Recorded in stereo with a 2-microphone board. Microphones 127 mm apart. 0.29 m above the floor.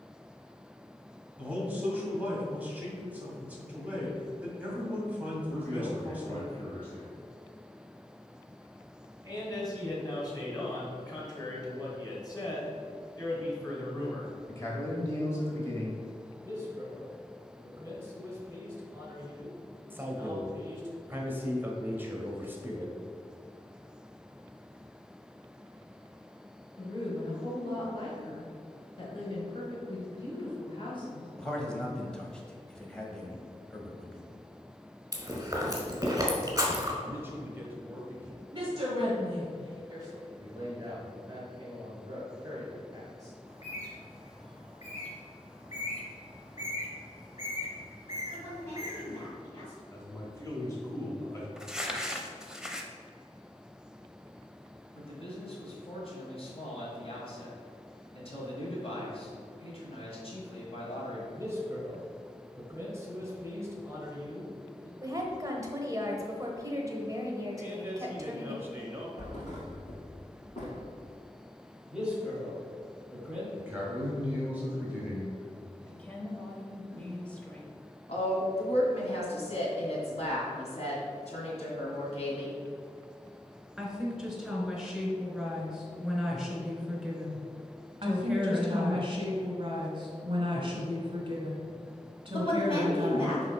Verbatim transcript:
The whole social life must shape itself in such a way that everyone finds the best possible. And as he had now stayed on, contrary to what he had said, there would be further rumor. The Capulet deals at the beginning. This rumor permits was pleased to honor you. Salvo, primacy of nature over spirit. Rue and a whole lot like her, that lived in perfectly beautiful houses. The heart has not been touched. If it had been, her would be. Mister Redman. He laid down. That came on the very fast. Someone mentioned that, yes? As my feelings cooled, I. But the business was fortunately small at the outset, until the new device, patronized chiefly by lottery. This girl, the prince who is pleased to honor you. We hadn't gone twenty yards before Peter drew very near to me and kept turning. This girl, the prince. Capulet deals at the beginning. Can the body use strength? Oh, the workman has to sit in its lap, he said, turning to her more gaily. I think just how my shape will rise when I shall be forgiven. I think just how my shape will rise when I shall be forgiven. But what man came back?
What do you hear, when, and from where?
1.4 s a man speaking: 15° right (ahead or behind), 1.8 m
5.5 s a man speaking: 15° left (ahead or behind), 1.4 m
9.2 s a man speaking: 30° left (ahead or behind), 2.0 m
14.5 s a man speaking: 20° left (ahead or behind), 1.4 m
16.4 s a man speaking: 20° right (ahead or behind), 1.5 m
19.9 s a man speaking: 15° right (ahead or behind), 1.0 m
26.8 s a woman speaking: 40° left (ahead or behind), 1.8 m
31.4 s a man speaking: 5° left (ahead or behind), 1.1 m
35.1 s chewing: 25° right (ahead or behind), 1.3 m
37.0 s a man speaking: 20° right (ahead or behind), 0.9 m
38.5 s a woman speaking: 35° right (ahead or behind), 1.8 m
39.9 s a man speaking: 30° right (ahead or behind), 1.6 m
43.5 s a bird: 60° left (ahead or behind), 1.5 m
48.3 s a woman speaking: 15° left (ahead or behind), 1.8 m
49.9 s a man speaking: 25° left (ahead or behind), 1.2 m
51.6 s crumpling: 5° right (ahead or behind), 0.6 m
55.0 s a man speaking: 50° left (ahead or behind), 1.8 m
61.4 s a man speaking: 20° right (ahead or behind), 1.4 m
65.0 s a woman speaking: 25° right (ahead or behind), 0.9 m
67.5 s a man speaking: 20° right (ahead or behind), 1.0 m
69.2 s a thud: 70° left (ahead or behind), 2 m
71.9 s a man speaking: 10° right (ahead or behind), 1.8 m
73.6 s a man speaking: 15° right (ahead or behind), 1.7 m
75.9 s a woman speaking: 10° left (ahead or behind), 1.0 m
78.1 s a woman speaking: 55° left (ahead or behind), 1.9 m
83.8 s a woman speaking: centre (ahead or behind), 1.4 m
88.0 s a woman speaking: 40° right (ahead or behind), 1.4 m
92.3 s a woman speaking: 45° left (ahead or behind), 1.7 m